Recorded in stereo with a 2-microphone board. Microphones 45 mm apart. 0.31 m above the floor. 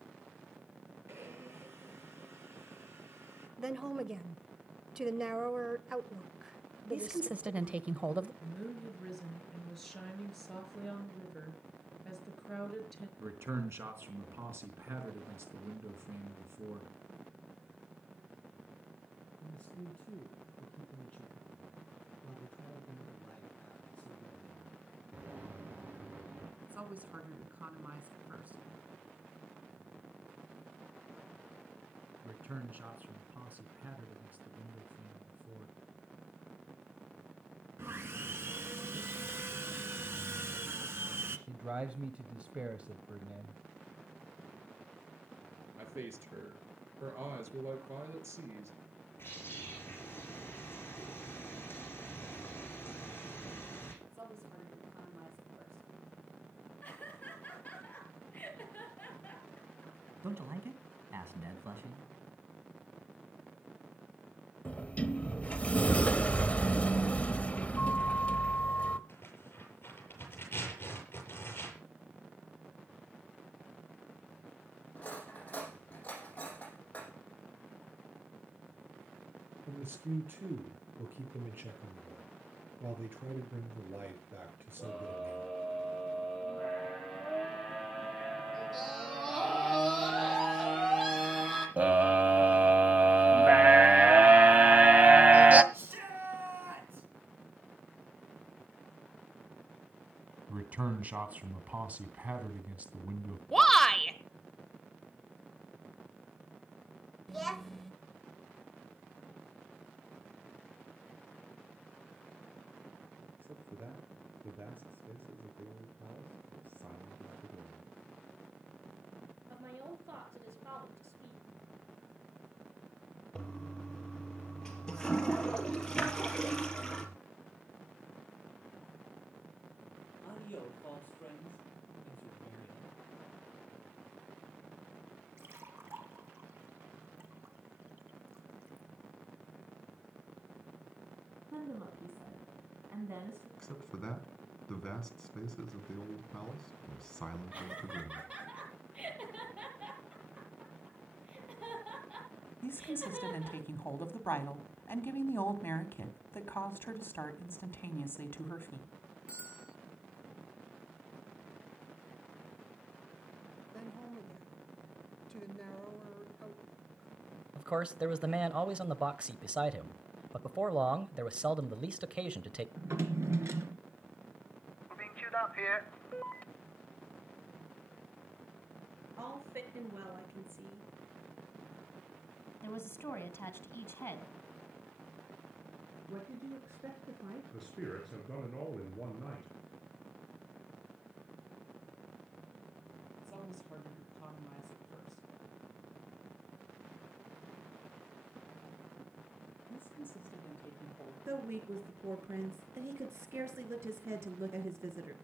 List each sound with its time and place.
1.1 s a blender: 75° right (ahead or behind), 6 m
3.6 s a woman speaking: 15° right (ahead or behind), 1.1 m
6.9 s a woman speaking: 30° right (ahead or behind), 1.0 m
8.4 s a woman speaking: 5° left (ahead or behind), 6 m
13.2 s a man speaking: 70° right (ahead or behind), 4 m
19.4 s a man speaking: 25° left (ahead or behind), 4 m
25.1 s an explosion: 35° right (ahead or behind), 8 m
26.6 s a woman speaking: 40° right (ahead or behind), 3 m
32.2 s a man speaking: 40° right (ahead or behind), 3.5 m
37.8 s sawing: 65° right (ahead or behind), 1.8 m
41.5 s a man speaking: 30° right (ahead or behind), 1.2 m
45.8 s a man speaking: 80° right, 4.5 m
49.2 s a bird: 55° left (ahead or behind), 5.5 m
54.0 s a woman speaking: 65° right (ahead or behind), 9 m
56.8 s laughter: 35° left (ahead or behind), 7 m
60.2 s a man speaking: 60° right (ahead or behind), 2 m
64.7 s a sliding door: 35° left (ahead or behind), 1.0 m
69.1 s tearing paper: 55° left (ahead or behind), 8 m
75.0 s cutlery clinking: 35° left (ahead or behind), 7 m
79.7 s a man speaking: 50° right (ahead or behind), 7 m
84.8 s a scream: centre (ahead or behind), 9.5 m
91.8 s a scream: 35° right (ahead or behind), 1.9 m
95.7 s a shout: 55° right (ahead or behind), 4 m
100.5 s a man speaking: 35° right (ahead or behind), 3 m
103.5 s a shout: 10° left (ahead or behind), 1.4 m
107.3 s a child speaking: centre (ahead or behind), 1.1 m
113.4 s a man speaking: 50° right (ahead or behind), 6.5 m
119.5 s a woman speaking: 70° right (ahead or behind), 5 m
123.3 s a toilet flushing: 15° left (ahead or behind), 3.5 m
130.2 s a man speaking: 40° left (ahead or behind), 8 m
135.4 s a splash: 65° right (ahead or behind), 3 m
141.5 s a woman speaking: 60° right (ahead or behind), 3 m
143.6 s a man speaking: 15° left (ahead or behind), 3.5 m
147.5 s laughter: 25° right (ahead or behind), 7 m
152.6 s a woman speaking: 55° left (ahead or behind), 2 m
159.3 s a bell: 25° right (ahead or behind), 9 m
163.7 s a woman speaking: 10° left (ahead or behind), 1.4 m
167.6 s a man speaking: 25° right (ahead or behind), 1.2 m
172.8 s a drawer: 80° right, 1.5 m
174.9 s a man speaking: 30° left (ahead or behind), 1.1 m
179.2 s a woman speaking: 70° right (ahead or behind), 4.5 m
182.6 s a woman speaking: 65° left (ahead or behind), 2.5 m
186.1 s a woman speaking: 70° right (ahead or behind), 4 m
187.5 s a man speaking: centre (ahead or behind), 4 m
193.2 s a woman speaking: 5° left (ahead or behind), 6.5 m
199.7 s a woman speaking: 45° left (ahead or behind), 9 m
201.3 s a woman speaking: 75° right (ahead or behind), 4.5 m